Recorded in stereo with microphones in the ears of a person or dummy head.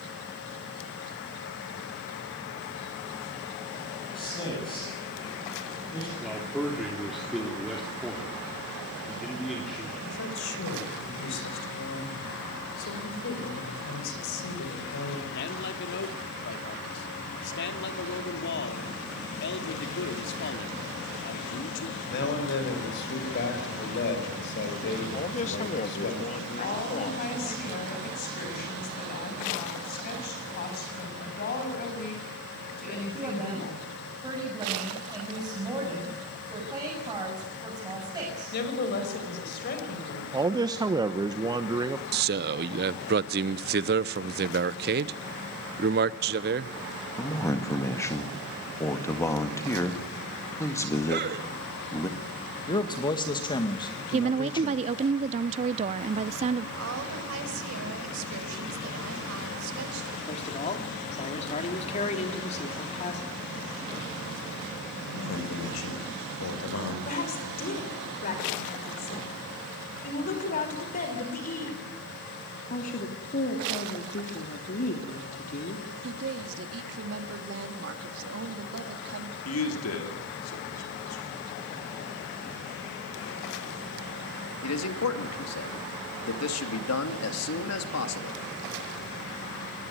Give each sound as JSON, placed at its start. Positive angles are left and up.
{"t": 4.2, "sound": "a man speaking", "side_deg": 30, "distance_m": 9.0}
{"t": 6.2, "sound": "a man speaking", "side_deg": -5, "distance_m": 3.5}
{"t": 10.1, "sound": "a woman speaking", "side_deg": 75, "distance_m": 5.5}
{"t": 15.3, "sound": "a man speaking", "side_deg": 60, "distance_m": 3.0}
{"t": 22.1, "sound": "a man speaking", "side_deg": 55, "distance_m": 5.0}
{"t": 25.1, "sound": "a man speaking", "side_deg": 35, "distance_m": 1.8}
{"t": 26.6, "sound": "a woman speaking", "side_deg": 50, "distance_m": 6.5}
{"t": 33.1, "sound": "a woman speaking", "side_deg": -15, "distance_m": 6.0}
{"t": 38.5, "sound": "a woman speaking", "side_deg": 50, "distance_m": 5.5}
{"t": 40.3, "sound": "a man speaking", "side_deg": -15, "distance_m": 1.0}
{"t": 42.1, "sound": "a man speaking", "side_deg": -45, "distance_m": 0.7}
{"t": 47.2, "sound": "a man speaking", "side_deg": 20, "distance_m": 1.8}
{"t": 51.1, "sound": "a man speaking", "side_deg": -45, "distance_m": 2.5}
{"t": 52.7, "sound": "a man speaking", "side_deg": 25, "distance_m": 1.7}
{"t": 54.1, "sound": "a woman speaking", "side_deg": -40, "distance_m": 0.5}
{"t": 56.8, "sound": "a woman speaking", "side_deg": -85, "distance_m": 5.0}
{"t": 60.3, "sound": "a man speaking", "side_deg": 30, "distance_m": 3.5}
{"t": 65.1, "sound": "a man speaking", "side_deg": 75, "distance_m": 5.5}
{"t": 67.0, "sound": "a woman speaking", "side_deg": 45, "distance_m": 5.5}
{"t": 72.7, "sound": "a woman speaking", "side_deg": 40, "distance_m": 3.0}
{"t": 76.0, "sound": "a woman speaking", "side_deg": -75, "distance_m": 2.5}
{"t": 79.5, "sound": "a man speaking", "side_deg": 80, "distance_m": 3.5}
{"t": 84.6, "sound": "a man speaking", "side_deg": 80, "distance_m": 2.5}